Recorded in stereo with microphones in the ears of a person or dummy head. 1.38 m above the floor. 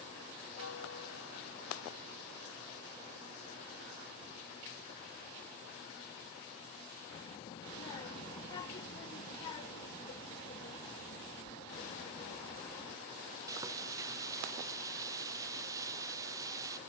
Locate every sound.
0.6 s a bell: 80° left
7.1 s a child speaking: 25° left (ahead or behind)
13.5 s frying: 20° right (ahead or behind)